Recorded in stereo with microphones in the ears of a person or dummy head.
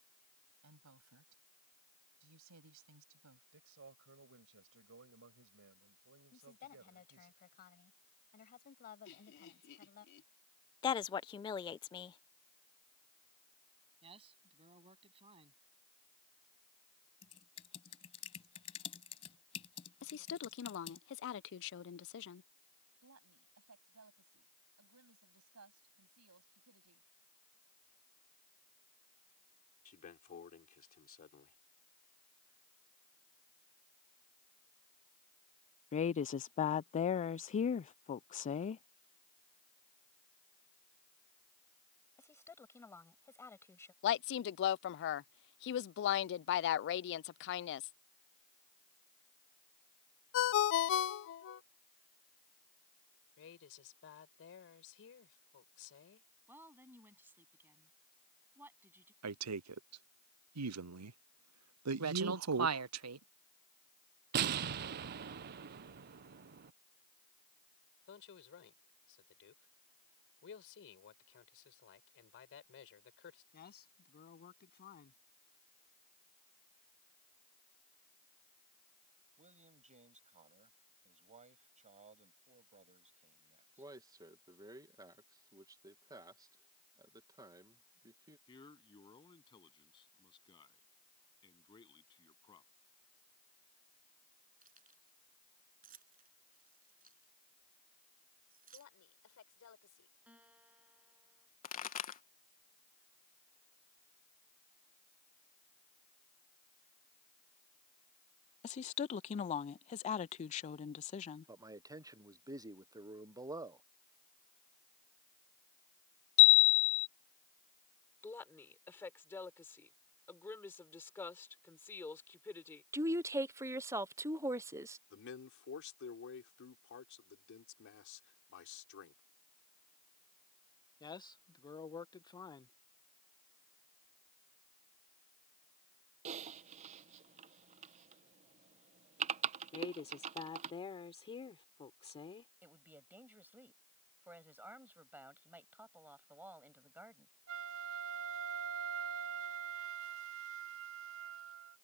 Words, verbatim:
And Beaufort? Do you say these things to both? Dick saw Colonel Winchester going among his men and pulling himself together. Missus Bennet had no turn for economy, and her husband's love of independence had a lo- That is what humiliates me. Yes, the girl worked it fine. As he stood looking along it, his attitude showed indecision. Gluttony affects delicacy. A grimace of disgust conceals cupidity. She bent forward and kissed him suddenly. Trade is as bad there as here, folks say. As he stood looking along it, his attitude showed. Light seemed to glow from her. He was blinded by that radiance of kindness. Trade is as bad there as here, folks say. Well, then you went to sleep again. What did you do? I take it, evenly, that Reginald's you hope... choir trait. Sancho is right, said the Duke. We'll see what the Countess is like, and by that measure the courtesy... Yes, the girl worked it fine. William James Connor, his wife, child, and four brothers came next. Why, sir, the very acts which they passed at the time refute... Here your own intelligence must guide, and greatly to your profit. Gluttony affects delicacy. As he stood looking along it, his attitude showed indecision. But my attention was busy with the room below. Gluttony affects delicacy. A grimace of disgust conceals cupidity. Do you take for yourself two horses? The men forced their way through parts of the dense mass by strength. Yes, the girl worked it fine. Trade is as bad there as here, folks say. It would be a dangerous leap, for as his arms were bound, he might topple off the wall into the garden.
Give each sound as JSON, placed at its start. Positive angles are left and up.
{"t": 0.6, "sound": "a woman speaking", "side_deg": -75}
{"t": 3.5, "sound": "a man speaking", "side_deg": -70}
{"t": 6.3, "sound": "a woman speaking", "side_deg": 50}
{"t": 9.1, "sound": "laughter", "side_deg": 65}
{"t": 10.8, "sound": "a woman speaking", "side_deg": 25}
{"t": 14.0, "sound": "a man speaking", "side_deg": -30}
{"t": 17.2, "sound": "typing on a keyboard", "side_deg": 30}
{"t": 20.0, "sound": "a woman speaking", "side_deg": 65}
{"t": 23.0, "sound": "a woman speaking", "side_deg": -85}
{"t": 29.9, "sound": "a man speaking", "side_deg": 45}
{"t": 35.9, "sound": "a woman speaking", "side_deg": 40}
{"t": 42.2, "sound": "a woman speaking", "side_deg": 15}
{"t": 44.0, "sound": "a woman speaking", "side_deg": 65}
{"t": 50.3, "sound": "a ringtone", "side_deg": 65}
{"t": 53.4, "sound": "a woman speaking", "side_deg": 70}
{"t": 56.5, "sound": "a woman speaking", "side_deg": -10}
{"t": 59.2, "sound": "a man speaking", "side_deg": -85}
{"t": 62.0, "sound": "a man speaking", "side_deg": -85}
{"t": 64.3, "sound": "an explosion", "side_deg": -50}
{"t": 68.1, "sound": "a man speaking", "side_deg": 65}
{"t": 73.5, "sound": "a man speaking", "side_deg": 50}
{"t": 79.4, "sound": "a man speaking", "side_deg": -35}
{"t": 83.8, "sound": "a man speaking", "side_deg": -20}
{"t": 88.5, "sound": "a man speaking", "side_deg": 25}
{"t": 94.6, "sound": "keys jangling", "side_deg": -40}
{"t": 98.7, "sound": "a woman speaking", "side_deg": 85}
{"t": 100.3, "sound": "a guitar", "side_deg": -5}
{"t": 101.6, "sound": "a pop", "side_deg": 45}
{"t": 108.6, "sound": "a woman speaking", "side_deg": 40}
{"t": 111.5, "sound": "a man speaking", "side_deg": -20}
{"t": 116.4, "sound": "a chime", "side_deg": 60}
{"t": 118.2, "sound": "a woman speaking", "side_deg": 10}
{"t": 122.9, "sound": "a woman speaking", "side_deg": -15}
{"t": 125.1, "sound": "a man speaking", "side_deg": 70}
{"t": 131.0, "sound": "a man speaking", "side_deg": 25}
{"t": 136.2, "sound": "typing on a keyboard", "side_deg": -40}
{"t": 139.7, "sound": "a woman speaking", "side_deg": 30}
{"t": 142.6, "sound": "a woman speaking", "side_deg": -10}
{"t": 147.5, "sound": "a flute", "side_deg": -75}